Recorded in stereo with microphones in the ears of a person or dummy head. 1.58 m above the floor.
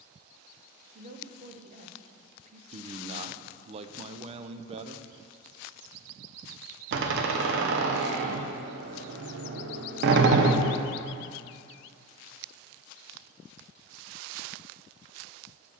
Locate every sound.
0.9 s a woman speaking: 45° right (ahead or behind), 0.8 m
2.7 s a man speaking: 35° right (ahead or behind), 0.5 m
6.9 s a door slam: 65° right (ahead or behind), 0.7 m